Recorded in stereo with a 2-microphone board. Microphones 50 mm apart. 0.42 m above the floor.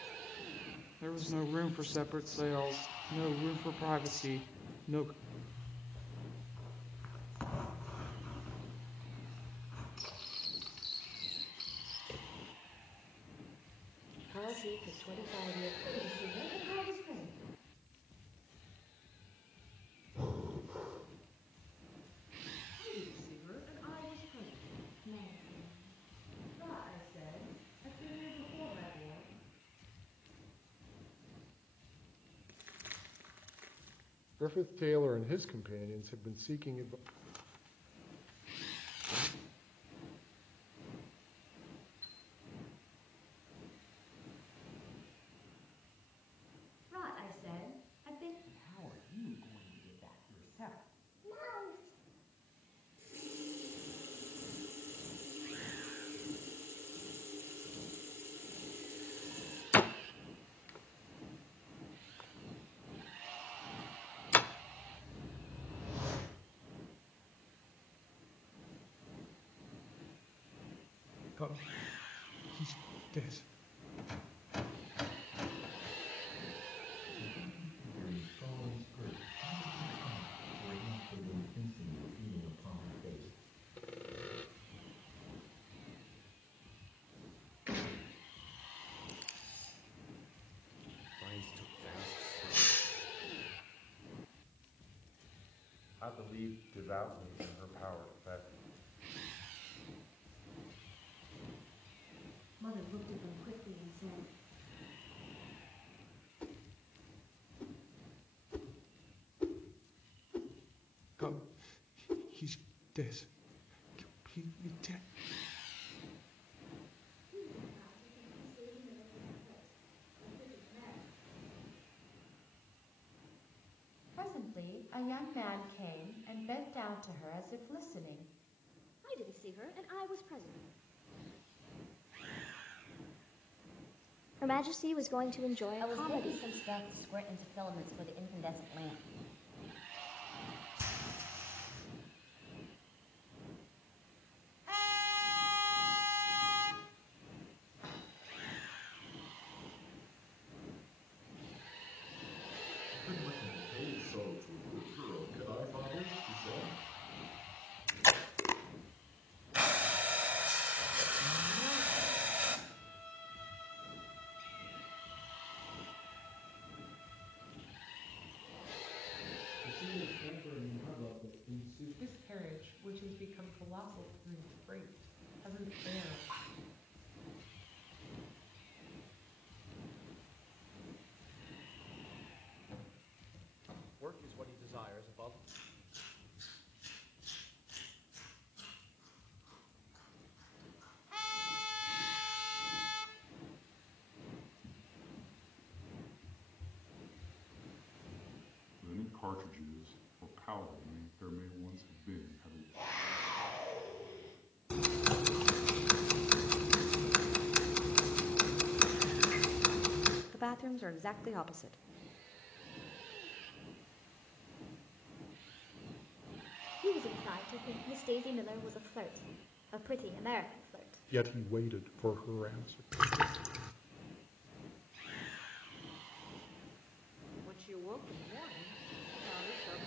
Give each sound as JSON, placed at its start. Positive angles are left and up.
{"t": 1.0, "sound": "a woman speaking", "side_deg": -10, "distance_m": 0.8}
{"t": 5.2, "sound": "a zipper", "side_deg": 25, "distance_m": 4.5}
{"t": 10.0, "sound": "cutlery clinking", "side_deg": 0, "distance_m": 2.5}
{"t": 12.1, "sound": "a drawer", "side_deg": -20, "distance_m": 0.9}
{"t": 14.3, "sound": "a woman speaking", "side_deg": 30, "distance_m": 1.6}
{"t": 15.8, "sound": "a woman speaking", "side_deg": -35, "distance_m": 9.5}
{"t": 20.1, "sound": "breathing", "side_deg": -20, "distance_m": 1.6}
{"t": 22.8, "sound": "a woman speaking", "side_deg": 40, "distance_m": 4.5}
{"t": 25.1, "sound": "a woman speaking", "side_deg": 75, "distance_m": 6.0}
{"t": 26.6, "sound": "a woman speaking", "side_deg": 30, "distance_m": 5.0}
{"t": 32.5, "sound": "crumpling", "side_deg": -40, "distance_m": 2.0}
{"t": 34.4, "sound": "a man speaking", "side_deg": -35, "distance_m": 0.9}
{"t": 37.1, "sound": "tearing paper", "side_deg": -25, "distance_m": 0.8}
{"t": 42.0, "sound": "a chime", "side_deg": -60, "distance_m": 1.1}
{"t": 46.9, "sound": "a woman speaking", "side_deg": -15, "distance_m": 5.5}
{"t": 48.5, "sound": "a woman speaking", "side_deg": 40, "distance_m": 2.5}
{"t": 51.2, "sound": "a child speaking", "side_deg": 80, "distance_m": 7.5}
{"t": 53.0, "sound": "a running tap", "side_deg": -45, "distance_m": 4.5}
{"t": 59.7, "sound": "a door slam", "side_deg": 35, "distance_m": 0.5}
{"t": 64.5, "sound": "a whoosh", "side_deg": -30, "distance_m": 9.5}
{"t": 71.4, "sound": "a man speaking", "side_deg": 5, "distance_m": 1.4}
{"t": 74.0, "sound": "a rattle", "side_deg": -5, "distance_m": 1.8}
{"t": 77.2, "sound": "a man speaking", "side_deg": 25, "distance_m": 6.5}
{"t": 83.8, "sound": "sawing", "side_deg": 30, "distance_m": 1.4}
{"t": 87.7, "sound": "a gunshot", "side_deg": -30, "distance_m": 8.5}
{"t": 89.1, "sound": "tape being pulled", "side_deg": 35, "distance_m": 2.5}
{"t": 91.2, "sound": "a man speaking", "side_deg": 25, "distance_m": 1.3}
{"t": 92.5, "sound": "a hiss", "side_deg": 40, "distance_m": 0.6}
{"t": 96.0, "sound": "a man speaking", "side_deg": 45, "distance_m": 2.5}
{"t": 97.4, "sound": "a snare drum", "side_deg": -35, "distance_m": 1.9}
{"t": 102.6, "sound": "a woman speaking", "side_deg": -45, "distance_m": 5.5}
{"t": 106.4, "sound": "a whoosh", "side_deg": 25, "distance_m": 1.7}
{"t": 111.2, "sound": "a man speaking", "side_deg": 10, "distance_m": 0.9}
{"t": 117.3, "sound": "a woman speaking", "side_deg": -55, "distance_m": 6.0}
{"t": 124.2, "sound": "a woman speaking", "side_deg": 60, "distance_m": 2.5}
{"t": 129.0, "sound": "a woman speaking", "side_deg": 25, "distance_m": 1.3}
{"t": 134.4, "sound": "a woman speaking", "side_deg": 15, "distance_m": 0.7}
{"t": 135.8, "sound": "a woman speaking", "side_deg": -40, "distance_m": 2.0}
{"t": 140.8, "sound": "frying", "side_deg": -50, "distance_m": 3.5}
{"t": 144.7, "sound": "a trumpet", "side_deg": -50, "distance_m": 1.5}
{"t": 147.8, "sound": "a dropped coin", "side_deg": 65, "distance_m": 10.0}
{"t": 152.9, "sound": "a man speaking", "side_deg": -50, "distance_m": 4.5}
{"t": 157.9, "sound": "tape being pulled", "side_deg": 65, "distance_m": 0.8}
{"t": 159.5, "sound": "breathing", "side_deg": -30, "distance_m": 2.0}
{"t": 162.7, "sound": "a violin", "side_deg": 15, "distance_m": 7.5}
{"t": 169.6, "sound": "a man speaking", "side_deg": 45, "distance_m": 7.0}
{"t": 172.0, "sound": "a woman speaking", "side_deg": -25, "distance_m": 3.0}
{"t": 176.3, "sound": "dripping", "side_deg": -25, "distance_m": 7.5}
{"t": 182.7, "sound": "a thud", "side_deg": 35, "distance_m": 4.5}
{"t": 184.0, "sound": "a man speaking", "side_deg": -35, "distance_m": 1.5}
{"t": 185.5, "sound": "chewing", "side_deg": 35, "distance_m": 7.5}
{"t": 191.1, "sound": "a trumpet", "side_deg": -15, "distance_m": 1.9}
{"t": 194.6, "sound": "a cupboard door", "side_deg": 20, "distance_m": 6.5}
{"t": 198.8, "sound": "a man speaking", "side_deg": -30, "distance_m": 2.5}
{"t": 202.7, "sound": "a scream", "side_deg": 60, "distance_m": 8.5}
{"t": 204.7, "sound": "ticking", "side_deg": 25, "distance_m": 1.2}
{"t": 210.3, "sound": "a woman speaking", "side_deg": 15, "distance_m": 0.7}
{"t": 216.8, "sound": "a woman speaking", "side_deg": -45, "distance_m": 1.3}
{"t": 221.1, "sound": "a man speaking", "side_deg": 45, "distance_m": 1.0}
{"t": 222.9, "sound": "a splash", "side_deg": -20, "distance_m": 0.8}
{"t": 227.4, "sound": "a woman speaking", "side_deg": -25, "distance_m": 1.4}